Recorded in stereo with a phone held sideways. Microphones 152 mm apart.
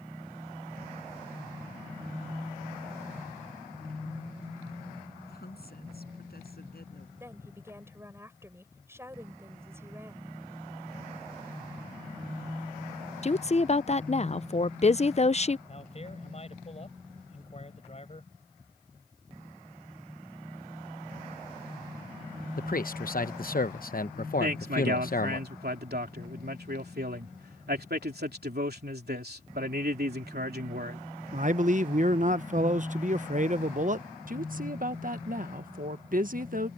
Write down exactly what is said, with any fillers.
Nonsense, protested Edno. Then he began to run after me, shouting things as he ran. You'd see about that now, for busy though she... Now here, am I to pull up? Inquired the driver. The priest recited the service and performed Thanks, the funeral ceremony. Thanks, my gallant friends, replied the doctor, with much real feeling. I expected such devotion as this, but I needed these encouraging words. I believe we are not fellows to be afraid of a bullet. You would see about that now, for busy though...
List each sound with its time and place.
5.3 s a woman speaking: 75° left (ahead or behind)
7.2 s a woman speaking: 15° right (ahead or behind)
13.2 s a woman speaking: 40° left (ahead or behind)
15.7 s a man speaking: 40° left (ahead or behind)
22.6 s a man speaking: 60° left (ahead or behind)
24.4 s a man speaking: 80° right
31.3 s a man speaking: 50° right (ahead or behind)
34.3 s a woman speaking: 60° right (ahead or behind)